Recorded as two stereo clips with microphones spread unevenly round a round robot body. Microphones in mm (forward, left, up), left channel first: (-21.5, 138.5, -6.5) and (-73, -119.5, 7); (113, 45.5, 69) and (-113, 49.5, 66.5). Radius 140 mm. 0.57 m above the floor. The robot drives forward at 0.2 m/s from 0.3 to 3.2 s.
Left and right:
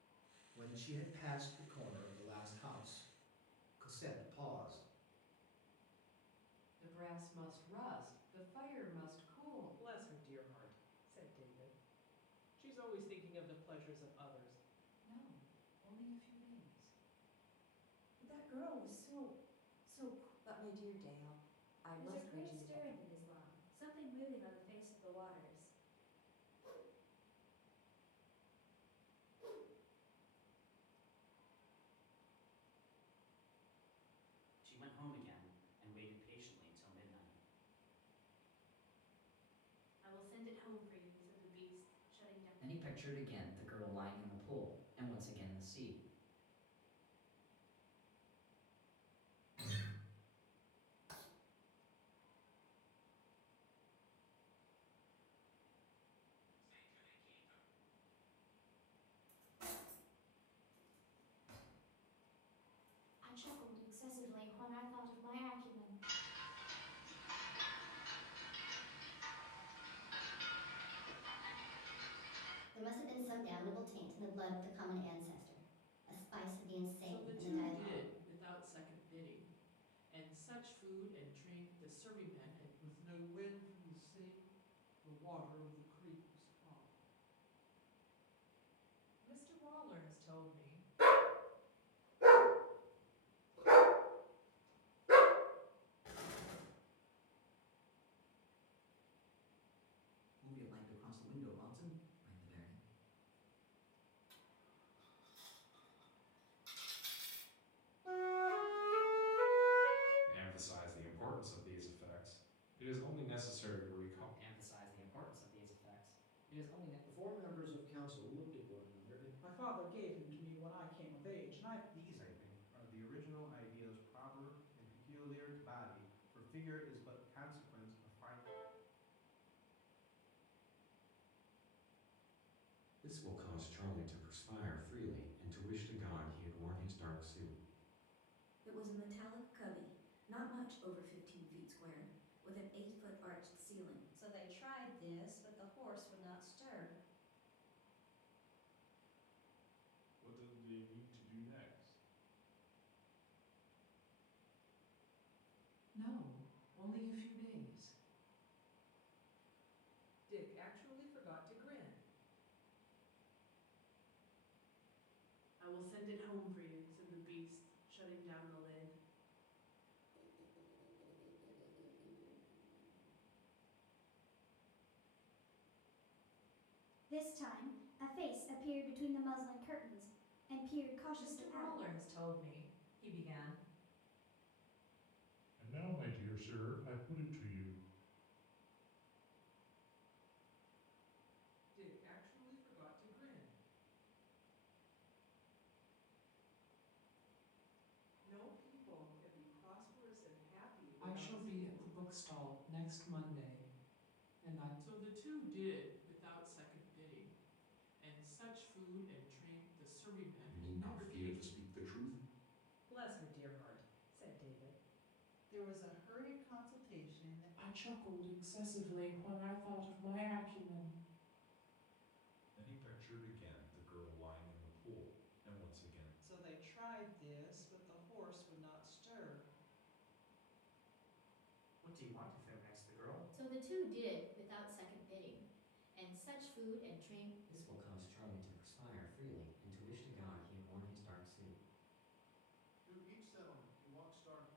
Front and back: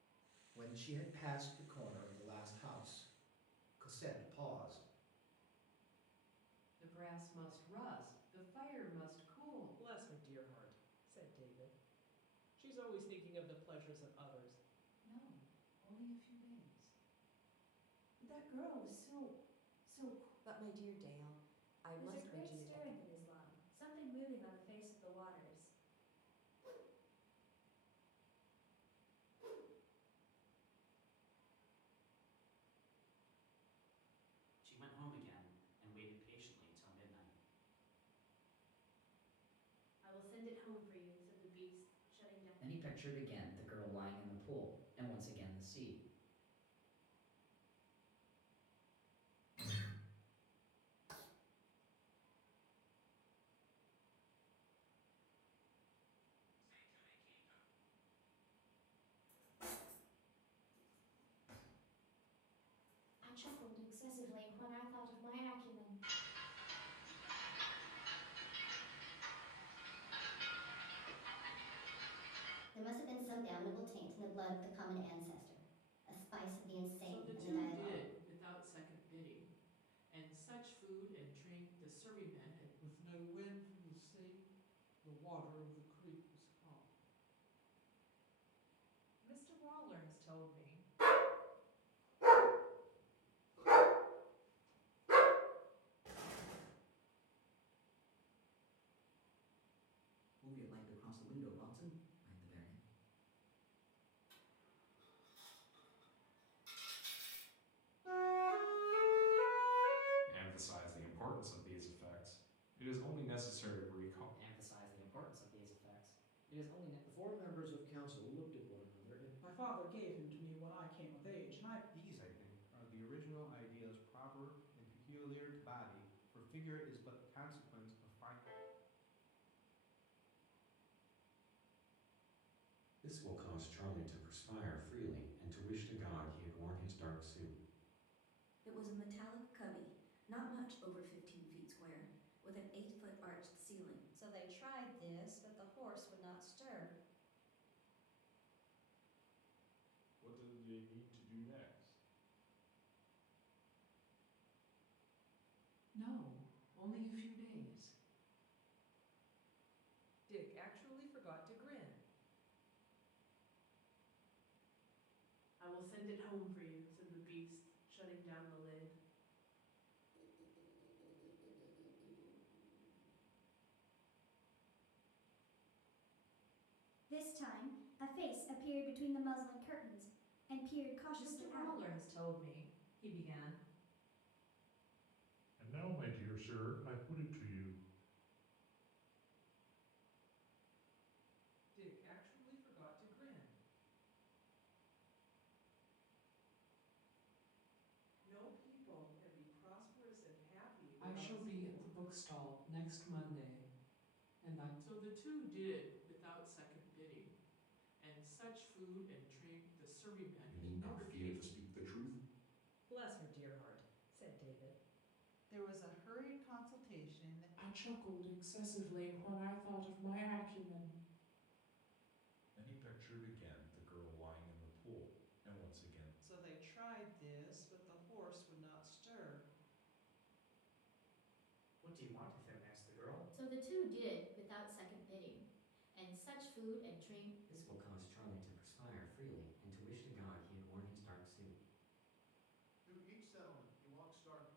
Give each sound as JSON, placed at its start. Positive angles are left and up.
{"t": 0.6, "sound": "a man speaking", "azimuth_deg": -90, "distance_m": 0.7}
{"t": 6.8, "sound": "a woman speaking", "azimuth_deg": -145, "distance_m": 1.4}
{"t": 9.8, "sound": "a woman speaking", "azimuth_deg": 150, "distance_m": 0.6}
{"t": 15.0, "sound": "a woman speaking", "azimuth_deg": -145, "distance_m": 1.6}
{"t": 18.2, "sound": "a woman speaking", "azimuth_deg": -135, "distance_m": 1.8}
{"t": 20.4, "sound": "a woman speaking", "azimuth_deg": 130, "distance_m": 0.6}
{"t": 22.0, "sound": "a woman speaking", "azimuth_deg": -60, "distance_m": 1.2}
{"t": 26.6, "sound": "a whoosh", "azimuth_deg": 155, "distance_m": 1.1}
{"t": 29.4, "sound": "a whoosh", "azimuth_deg": 180, "distance_m": 0.8}
{"t": 34.6, "sound": "a man speaking", "azimuth_deg": -160, "distance_m": 1.2}
{"t": 40.0, "sound": "a woman speaking", "azimuth_deg": -135, "distance_m": 1.6}
{"t": 42.6, "sound": "a man speaking", "azimuth_deg": -130, "distance_m": 1.4}
{"t": 49.6, "sound": "a guitar", "azimuth_deg": -35, "distance_m": 1.2}
{"t": 51.1, "sound": "writing", "azimuth_deg": -130, "distance_m": 1.9}
{"t": 56.6, "sound": "whispering", "azimuth_deg": 145, "distance_m": 0.9}
{"t": 59.3, "sound": "cutlery clinking", "azimuth_deg": -80, "distance_m": 0.5}
{"t": 63.2, "sound": "a woman speaking", "azimuth_deg": -130, "distance_m": 1.8}
{"t": 66.0, "sound": "a chime", "azimuth_deg": -130, "distance_m": 1.5}
{"t": 72.7, "sound": "a woman speaking", "azimuth_deg": -85, "distance_m": 1.3}
{"t": 77.0, "sound": "a woman speaking", "azimuth_deg": -165, "distance_m": 1.0}
{"t": 82.8, "sound": "a man speaking", "azimuth_deg": 0, "distance_m": 0.7}
{"t": 89.2, "sound": "a woman speaking", "azimuth_deg": -125, "distance_m": 1.8}
{"t": 91.0, "sound": "a dog barking", "azimuth_deg": -155, "distance_m": 1.8}
{"t": 96.0, "sound": "an explosion", "azimuth_deg": 120, "distance_m": 0.6}
{"t": 100.4, "sound": "a man speaking", "azimuth_deg": -175, "distance_m": 1.9}
{"t": 104.3, "sound": "a dropped coin", "azimuth_deg": -130, "distance_m": 1.2}
{"t": 108.0, "sound": "a flute", "azimuth_deg": -160, "distance_m": 2.0}
{"t": 110.3, "sound": "a man speaking", "azimuth_deg": 110, "distance_m": 0.9}
{"t": 114.3, "sound": "a man speaking", "azimuth_deg": 125, "distance_m": 1.6}
{"t": 117.1, "sound": "a man speaking", "azimuth_deg": 0, "distance_m": 0.7}
{"t": 119.4, "sound": "a woman speaking", "azimuth_deg": 15, "distance_m": 0.9}
{"t": 121.9, "sound": "a man speaking", "azimuth_deg": 20, "distance_m": 0.6}
{"t": 128.4, "sound": "a piano", "azimuth_deg": -130, "distance_m": 0.8}
{"t": 133.0, "sound": "a man speaking", "azimuth_deg": -170, "distance_m": 1.1}
{"t": 138.7, "sound": "a woman speaking", "azimuth_deg": -90, "distance_m": 1.1}
{"t": 144.2, "sound": "a woman speaking", "azimuth_deg": 125, "distance_m": 0.8}
{"t": 150.2, "sound": "a man speaking", "azimuth_deg": -130, "distance_m": 0.7}
{"t": 155.9, "sound": "a woman speaking", "azimuth_deg": 150, "distance_m": 1.6}
{"t": 160.3, "sound": "a woman speaking", "azimuth_deg": 95, "distance_m": 0.6}
{"t": 165.6, "sound": "a woman speaking", "azimuth_deg": -85, "distance_m": 0.8}
{"t": 170.1, "sound": "a squeak", "azimuth_deg": 180, "distance_m": 1.5}
{"t": 177.1, "sound": "a woman speaking", "azimuth_deg": -5, "distance_m": 0.8}
{"t": 181.2, "sound": "a woman speaking", "azimuth_deg": -130, "distance_m": 1.8}
{"t": 185.6, "sound": "a man speaking", "azimuth_deg": -130, "distance_m": 1.9}
{"t": 191.8, "sound": "a woman speaking", "azimuth_deg": -140, "distance_m": 2.0}
{"t": 198.2, "sound": "a woman speaking", "azimuth_deg": -175, "distance_m": 1.1}
{"t": 201.0, "sound": "a woman speaking", "azimuth_deg": 180, "distance_m": 1.5}
{"t": 204.8, "sound": "a woman speaking", "azimuth_deg": -85, "distance_m": 1.2}
{"t": 210.5, "sound": "a man speaking", "azimuth_deg": 170, "distance_m": 1.4}
{"t": 212.9, "sound": "a woman speaking", "azimuth_deg": 150, "distance_m": 0.6}
{"t": 215.5, "sound": "a woman speaking", "azimuth_deg": 85, "distance_m": 0.6}
{"t": 217.6, "sound": "a woman speaking", "azimuth_deg": -35, "distance_m": 0.8}
{"t": 222.6, "sound": "a man speaking", "azimuth_deg": 130, "distance_m": 0.9}
{"t": 226.2, "sound": "a woman speaking", "azimuth_deg": -155, "distance_m": 0.6}
{"t": 231.8, "sound": "a man speaking", "azimuth_deg": -115, "distance_m": 1.4}
{"t": 233.3, "sound": "a woman speaking", "azimuth_deg": -55, "distance_m": 1.1}
{"t": 237.5, "sound": "a man speaking", "azimuth_deg": -175, "distance_m": 1.8}
{"t": 242.9, "sound": "a man speaking", "azimuth_deg": -100, "distance_m": 1.2}